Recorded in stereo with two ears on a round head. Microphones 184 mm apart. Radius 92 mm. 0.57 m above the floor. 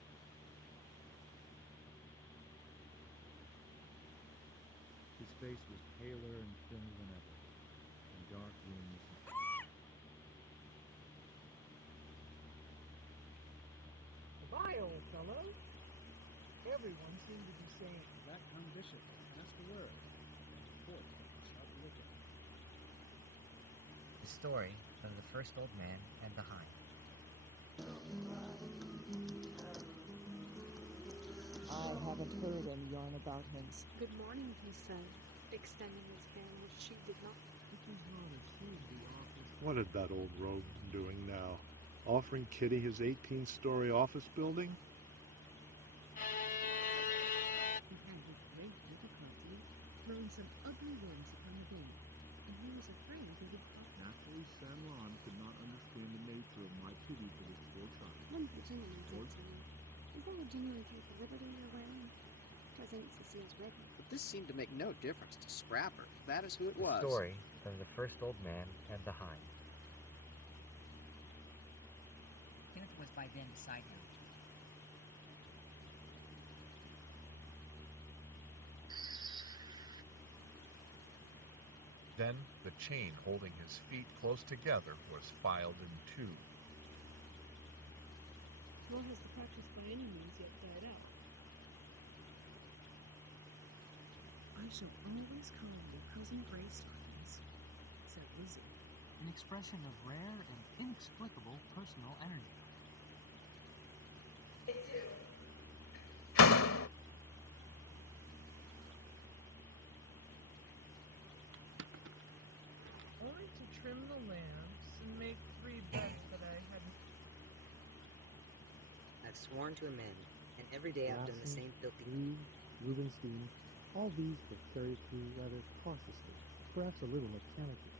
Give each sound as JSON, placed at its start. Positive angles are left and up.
{"t": 5.2, "sound": "a man speaking", "side_deg": 5}
{"t": 9.3, "sound": "a baby crying", "side_deg": 10}
{"t": 14.4, "sound": "a woman speaking", "side_deg": -55}
{"t": 18.2, "sound": "a man speaking", "side_deg": 25}
{"t": 24.2, "sound": "a man speaking", "side_deg": -60}
{"t": 27.8, "sound": "a guitar", "side_deg": -5}
{"t": 31.7, "sound": "a woman speaking", "side_deg": -20}
{"t": 34.0, "sound": "a woman speaking", "side_deg": -50}
{"t": 37.7, "sound": "a man speaking", "side_deg": -35}
{"t": 39.6, "sound": "a man speaking", "side_deg": -40}
{"t": 46.2, "sound": "a violin", "side_deg": 40}
{"t": 47.9, "sound": "a woman speaking", "side_deg": -70}
{"t": 54.0, "sound": "a man speaking", "side_deg": -20}
{"t": 58.3, "sound": "a woman speaking", "side_deg": -50}
{"t": 64.0, "sound": "a man speaking", "side_deg": 50}
{"t": 66.8, "sound": "a man speaking", "side_deg": 10}
{"t": 72.8, "sound": "a man speaking", "side_deg": 40}
{"t": 78.9, "sound": "a bird", "side_deg": -20}
{"t": 82.2, "sound": "a man speaking", "side_deg": -65}
{"t": 88.9, "sound": "a woman speaking", "side_deg": -80}
{"t": 94.5, "sound": "a woman speaking", "side_deg": -85}
{"t": 99.2, "sound": "a man speaking", "side_deg": 20}
{"t": 104.7, "sound": "a door slam", "side_deg": 70}
{"t": 111.5, "sound": "crushing", "side_deg": -65}
{"t": 113.2, "sound": "a woman speaking", "side_deg": -70}
{"t": 115.9, "sound": "a clunk", "side_deg": -50}
{"t": 119.2, "sound": "a man speaking", "side_deg": -55}
{"t": 121.1, "sound": "a man speaking", "side_deg": -40}